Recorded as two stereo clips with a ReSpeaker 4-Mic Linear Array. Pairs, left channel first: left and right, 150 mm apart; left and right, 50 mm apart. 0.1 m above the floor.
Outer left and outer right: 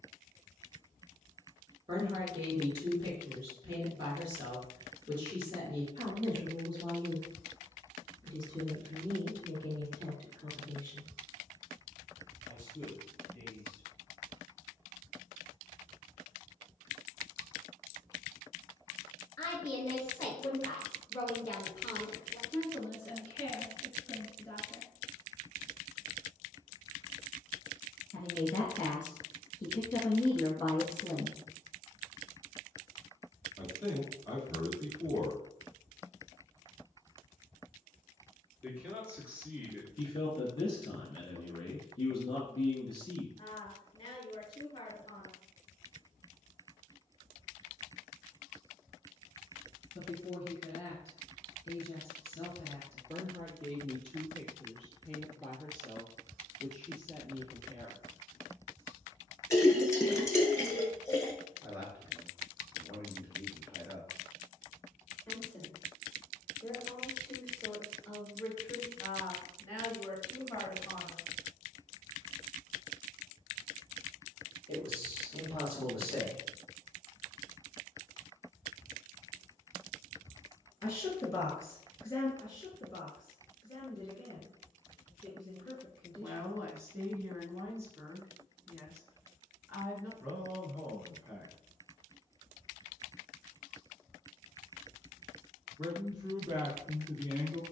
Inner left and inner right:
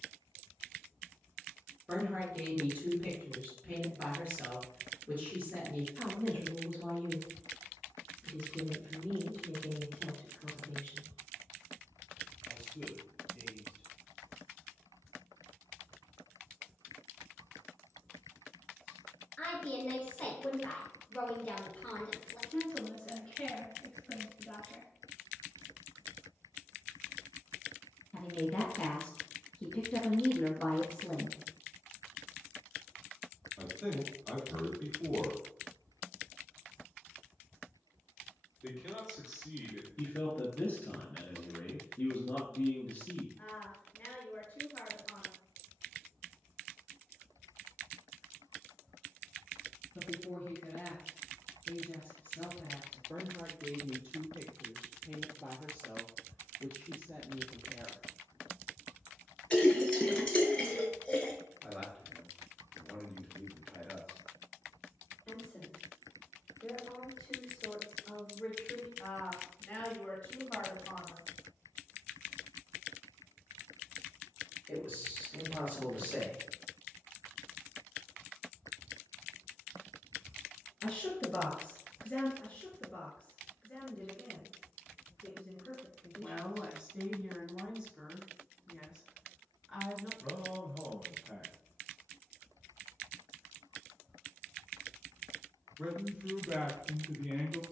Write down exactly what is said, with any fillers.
Bernhardt gave me two pictures painted by herself, which she sent me. How miserable was one you? It is too late for me to make any attempt at consolation. I stood, dazed. I'd be a nice sight, wouldn't I? Rolling down the pond. Gentleness and care, explained the doctor. Having made that fast, he picked up a meteor by its length. I think I've heard it before. They cannot succeed. He felt that this time, at any rate, he was not being deceived. Ah, now you are too hard upon us. But before he could act, Ajax itself acted. Bernhardt gave me two pictures painted by herself, which she sent me from Eric. I laughed at him and wanted you to leave him tied up. Listen, there are two sorts of retreat. Ah, now you are too hard upon us. It was impossible to say. I shook the box, examined, I shook the box, examined it again. It was in perfect condition. Well, I stayed here in Winesburg, yes. I've not... Run along home and pack. Threaten through back into the angle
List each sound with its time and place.
1.9 s a woman speaking: 30° right (ahead or behind), 1.7 m
6.0 s a woman speaking: 35° right (ahead or behind), 2.0 m
12.5 s a man speaking: 15° left (ahead or behind), 1.5 m
19.4 s a woman speaking: 20° left (ahead or behind), 1.1 m
22.5 s a woman speaking: 15° left (ahead or behind), 1.2 m
28.1 s a woman speaking: 20° left (ahead or behind), 1.2 m
33.6 s a man speaking: 25° right (ahead or behind), 1.6 m
38.6 s a man speaking: 10° right (ahead or behind), 1.3 m
40.0 s a man speaking: 30° left (ahead or behind), 1.2 m
43.4 s a woman speaking: 30° left (ahead or behind), 1.3 m
50.0 s a woman speaking: 30° left (ahead or behind), 1.2 m
53.1 s a woman speaking: 35° right (ahead or behind), 1.9 m
59.5 s a splash: 20° left (ahead or behind), 0.8 m
61.6 s a man speaking: 15° right (ahead or behind), 1.4 m
65.3 s a woman speaking: 10° left (ahead or behind), 1.7 m
69.0 s a woman speaking: 20° left (ahead or behind), 1.4 m
74.7 s a man speaking: 40° right (ahead or behind), 2.0 m
80.8 s a woman speaking: 20° left (ahead or behind), 1.4 m
82.4 s a woman speaking: 25° left (ahead or behind), 1.3 m
86.2 s a woman speaking: 20° right (ahead or behind), 1.1 m
90.2 s a man speaking: 15° right (ahead or behind), 1.1 m
95.8 s a man speaking: 25° right (ahead or behind), 1.2 m